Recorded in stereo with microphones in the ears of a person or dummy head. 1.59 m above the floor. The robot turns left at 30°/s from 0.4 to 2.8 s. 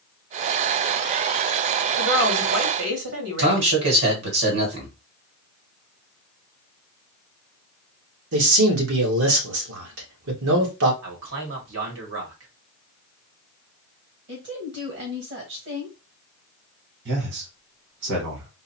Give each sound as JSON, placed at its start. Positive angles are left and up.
{"t": 2.0, "sound": "a woman speaking", "side_deg": -65, "distance_m": 2.5}
{"t": 3.4, "sound": "a man speaking", "side_deg": -80, "distance_m": 1.8}
{"t": 8.3, "sound": "a man speaking", "side_deg": -65, "distance_m": 1.2}
{"t": 11.0, "sound": "a man speaking", "side_deg": -75, "distance_m": 2.0}
{"t": 14.3, "sound": "a woman speaking", "side_deg": -55, "distance_m": 1.5}
{"t": 17.1, "sound": "a man speaking", "side_deg": -75, "distance_m": 1.7}